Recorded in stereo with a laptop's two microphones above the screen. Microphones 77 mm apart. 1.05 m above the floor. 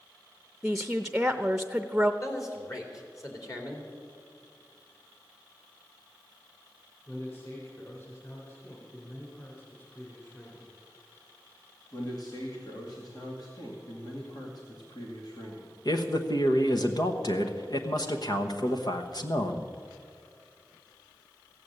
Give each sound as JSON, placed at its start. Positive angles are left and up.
{"t": 0.6, "sound": "a woman speaking", "side_deg": -5, "distance_m": 0.7}
{"t": 2.2, "sound": "a man speaking", "side_deg": 45, "distance_m": 3.0}
{"t": 7.1, "sound": "a man speaking", "side_deg": 30, "distance_m": 4.0}
{"t": 11.9, "sound": "a man speaking", "side_deg": 55, "distance_m": 2.0}
{"t": 15.8, "sound": "a man speaking", "side_deg": 55, "distance_m": 1.0}